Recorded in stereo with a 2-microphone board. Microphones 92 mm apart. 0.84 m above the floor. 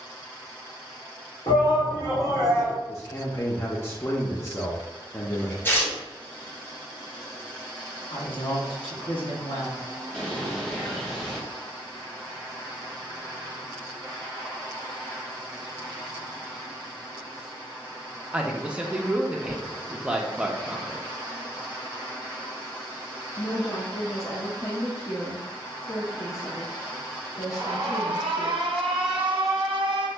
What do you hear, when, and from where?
1.5 s a shout: 55° left (ahead or behind), 1.6 m; by 2.8 s 25° left (ahead or behind), 0.8 m
2.9 s a man speaking: 30° left (ahead or behind), 0.6 m
5.7 s tearing paper: 25° left (ahead or behind), 0.8 m
8.1 s a woman speaking: 70° left (ahead or behind), 1.6 m
10.1 s a bird: 5° left (ahead or behind), 1.0 m
18.3 s a man speaking: 10° right (ahead or behind), 0.5 m
23.4 s a woman speaking: 35° left (ahead or behind), 0.6 m
27.5 s an alarm: 60° right (ahead or behind), 0.7 m